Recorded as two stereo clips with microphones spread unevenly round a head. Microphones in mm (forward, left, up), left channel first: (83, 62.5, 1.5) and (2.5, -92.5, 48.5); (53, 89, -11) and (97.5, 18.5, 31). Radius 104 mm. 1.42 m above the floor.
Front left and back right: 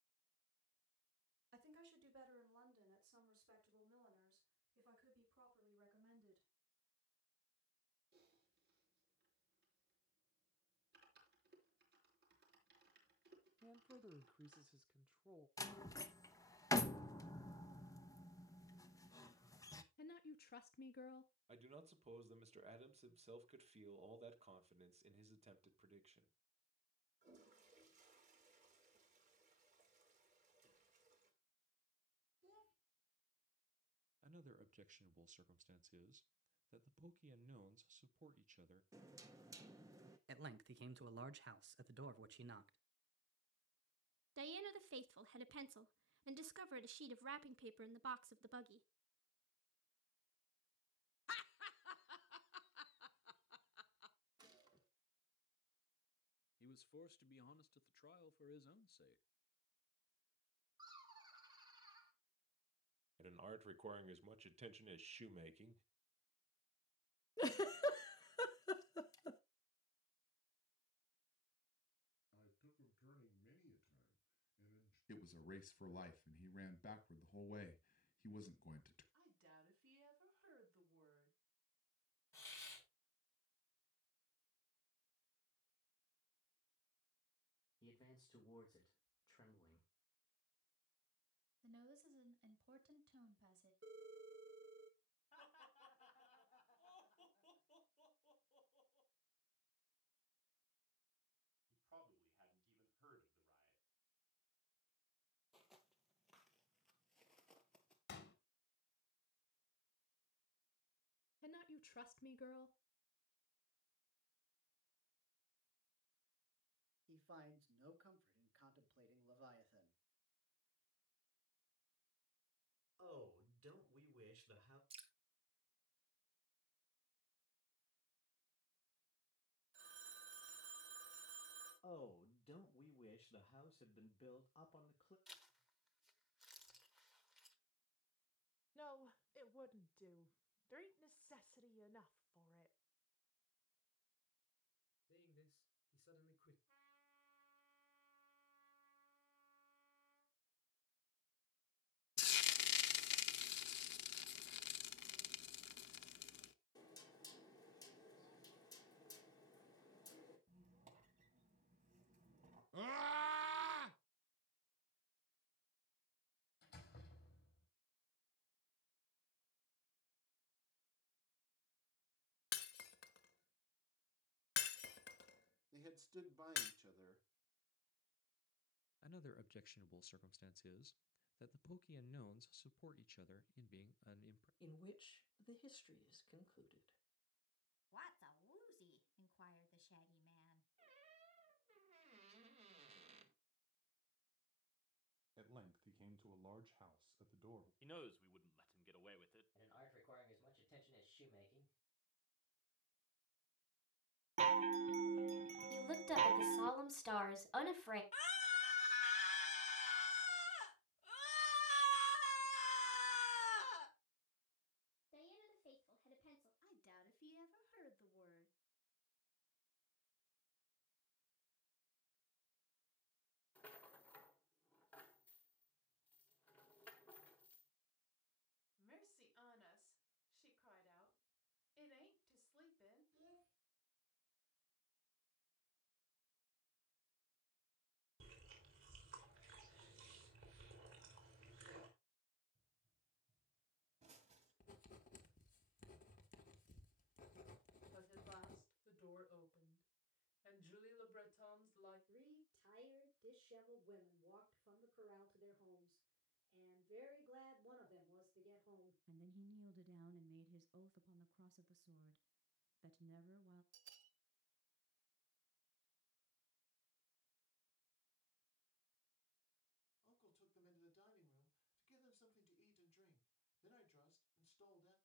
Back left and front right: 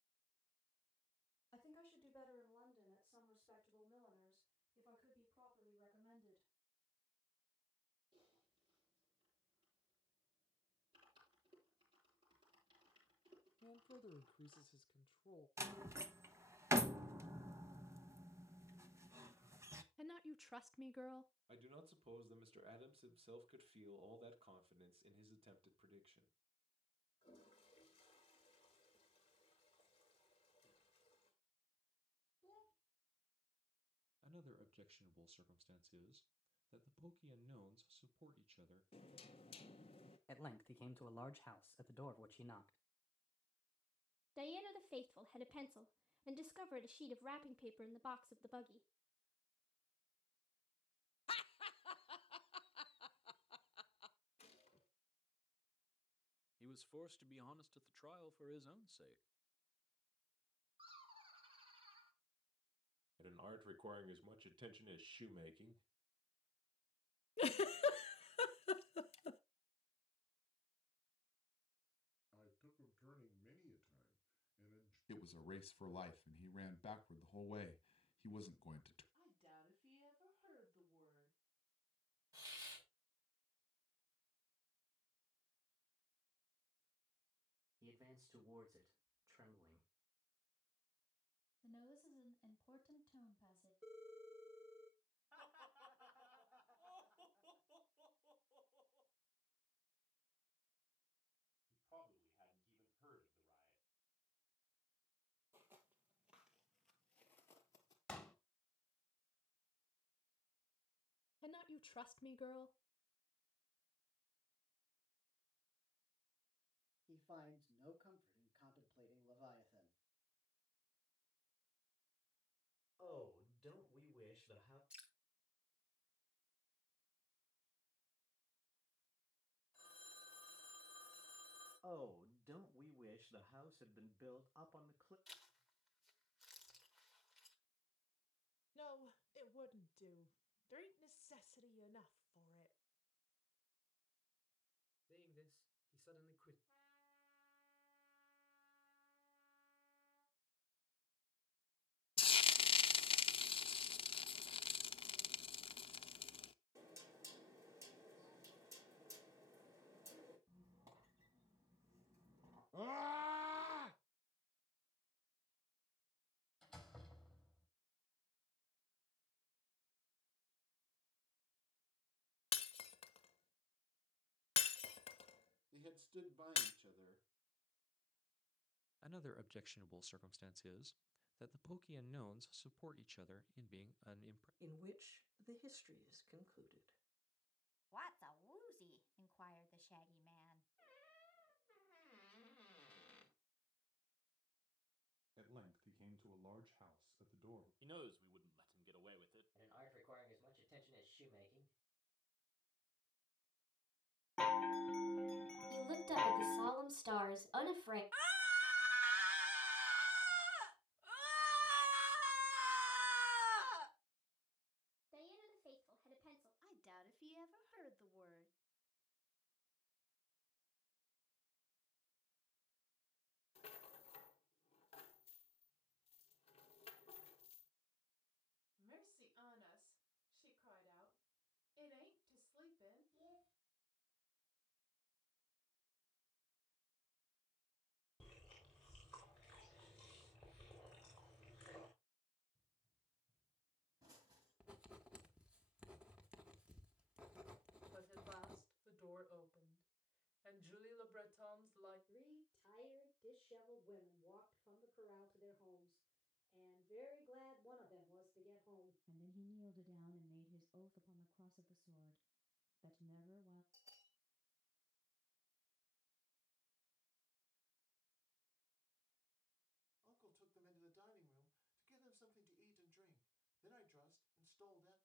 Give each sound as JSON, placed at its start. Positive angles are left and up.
{"t": 1.5, "sound": "a woman speaking", "azimuth_deg": -165, "distance_m": 2.0}
{"t": 8.1, "sound": "typing on a keyboard", "azimuth_deg": -100, "distance_m": 5.5}
{"t": 13.6, "sound": "a woman speaking", "azimuth_deg": 155, "distance_m": 0.7}
{"t": 15.6, "sound": "a door slam", "azimuth_deg": -15, "distance_m": 1.1}
{"t": 20.0, "sound": "a woman speaking", "azimuth_deg": 35, "distance_m": 0.9}
{"t": 21.5, "sound": "a man speaking", "azimuth_deg": -65, "distance_m": 1.9}
{"t": 27.2, "sound": "a toilet flushing", "azimuth_deg": -165, "distance_m": 1.9}
{"t": 32.4, "sound": "a child speaking", "azimuth_deg": -150, "distance_m": 2.0}
{"t": 34.2, "sound": "a man speaking", "azimuth_deg": -70, "distance_m": 1.1}
{"t": 38.9, "sound": "knocking", "azimuth_deg": -175, "distance_m": 0.6}
{"t": 40.3, "sound": "a man speaking", "azimuth_deg": -150, "distance_m": 0.6}
{"t": 44.4, "sound": "a woman speaking", "azimuth_deg": -150, "distance_m": 0.8}
{"t": 51.3, "sound": "laughter", "azimuth_deg": 100, "distance_m": 0.7}
{"t": 54.4, "sound": "a gunshot", "azimuth_deg": 180, "distance_m": 1.0}
{"t": 56.6, "sound": "a man speaking", "azimuth_deg": 40, "distance_m": 0.8}
{"t": 60.8, "sound": "laughter", "azimuth_deg": -50, "distance_m": 3.5}
{"t": 63.2, "sound": "a man speaking", "azimuth_deg": -70, "distance_m": 1.1}
{"t": 67.4, "sound": "a giggle", "azimuth_deg": 140, "distance_m": 0.5}
{"t": 72.3, "sound": "a man speaking", "azimuth_deg": 40, "distance_m": 3.5}
{"t": 75.1, "sound": "a man speaking", "azimuth_deg": 120, "distance_m": 0.9}
{"t": 79.1, "sound": "a woman speaking", "azimuth_deg": -120, "distance_m": 5.0}
{"t": 82.3, "sound": "a hiss", "azimuth_deg": -15, "distance_m": 5.0}
{"t": 87.8, "sound": "a man speaking", "azimuth_deg": -5, "distance_m": 2.5}
{"t": 91.6, "sound": "a woman speaking", "azimuth_deg": -160, "distance_m": 3.0}
{"t": 93.8, "sound": "a phone ringing", "azimuth_deg": -140, "distance_m": 1.2}
{"t": 95.3, "sound": "laughter", "azimuth_deg": 10, "distance_m": 4.5}
{"t": 101.7, "sound": "a man speaking", "azimuth_deg": -130, "distance_m": 6.0}
{"t": 105.5, "sound": "footsteps", "azimuth_deg": -45, "distance_m": 2.0}
{"t": 108.1, "sound": "a pop", "azimuth_deg": 45, "distance_m": 1.8}
{"t": 111.4, "sound": "a woman speaking", "azimuth_deg": 105, "distance_m": 0.8}
{"t": 117.1, "sound": "a man speaking", "azimuth_deg": -120, "distance_m": 2.5}
{"t": 123.0, "sound": "a man speaking", "azimuth_deg": -145, "distance_m": 3.5}
{"t": 124.9, "sound": "dripping", "azimuth_deg": -100, "distance_m": 1.2}
{"t": 129.7, "sound": "a phone ringing", "azimuth_deg": -155, "distance_m": 5.0}
{"t": 131.8, "sound": "a man speaking", "azimuth_deg": 10, "distance_m": 1.6}
{"t": 135.3, "sound": "a zipper", "azimuth_deg": -60, "distance_m": 1.2}
{"t": 138.8, "sound": "a woman speaking", "azimuth_deg": 150, "distance_m": 0.8}
{"t": 145.1, "sound": "a man speaking", "azimuth_deg": 35, "distance_m": 4.0}
{"t": 146.7, "sound": "a trumpet", "azimuth_deg": -145, "distance_m": 8.0}
{"t": 152.2, "sound": "frying", "azimuth_deg": 100, "distance_m": 0.6}
{"t": 156.8, "sound": "knocking", "azimuth_deg": -10, "distance_m": 3.0}
{"t": 160.5, "sound": "a squeak", "azimuth_deg": -90, "distance_m": 2.5}
{"t": 162.7, "sound": "a scream", "azimuth_deg": -120, "distance_m": 1.0}
{"t": 166.6, "sound": "a door slam", "azimuth_deg": 35, "distance_m": 7.0}
{"t": 172.5, "sound": "breaking glass", "azimuth_deg": 110, "distance_m": 0.9}
{"t": 175.7, "sound": "a man speaking", "azimuth_deg": -50, "distance_m": 2.5}
{"t": 179.0, "sound": "a man speaking", "azimuth_deg": 20, "distance_m": 0.6}
{"t": 184.6, "sound": "a woman speaking", "azimuth_deg": 0, "distance_m": 2.5}
{"t": 187.9, "sound": "a woman speaking", "azimuth_deg": 50, "distance_m": 1.9}
{"t": 190.8, "sound": "a squeak", "azimuth_deg": -135, "distance_m": 0.9}
{"t": 195.4, "sound": "a man speaking", "azimuth_deg": -60, "distance_m": 0.9}
{"t": 197.8, "sound": "a man speaking", "azimuth_deg": -15, "distance_m": 1.3}
{"t": 199.6, "sound": "a man speaking", "azimuth_deg": -10, "distance_m": 4.5}
{"t": 204.4, "sound": "a chime", "azimuth_deg": -130, "distance_m": 0.5}
{"t": 205.7, "sound": "a woman speaking", "azimuth_deg": -25, "distance_m": 5.0}
{"t": 208.1, "sound": "a scream", "azimuth_deg": 15, "distance_m": 2.5}
{"t": 215.1, "sound": "a woman speaking", "azimuth_deg": 10, "distance_m": 3.0}
{"t": 216.6, "sound": "a woman speaking", "azimuth_deg": 25, "distance_m": 2.0}
{"t": 223.6, "sound": "a rattle", "azimuth_deg": 150, "distance_m": 0.7}
{"t": 228.8, "sound": "a woman speaking", "azimuth_deg": -30, "distance_m": 5.0}
{"t": 233.1, "sound": "a child speaking", "azimuth_deg": -125, "distance_m": 8.5}
{"t": 238.2, "sound": "chewing", "azimuth_deg": -150, "distance_m": 4.0}
{"t": 242.6, "sound": "a pop", "azimuth_deg": -80, "distance_m": 2.5}
{"t": 244.6, "sound": "writing", "azimuth_deg": 25, "distance_m": 1.8}
{"t": 247.9, "sound": "a woman speaking", "azimuth_deg": 15, "distance_m": 6.0}
{"t": 252.1, "sound": "a woman speaking", "azimuth_deg": -150, "distance_m": 3.5}
{"t": 259.1, "sound": "a woman speaking", "azimuth_deg": -110, "distance_m": 0.9}
{"t": 263.7, "sound": "a bell", "azimuth_deg": -120, "distance_m": 0.9}
{"t": 270.0, "sound": "a man speaking", "azimuth_deg": 10, "distance_m": 5.5}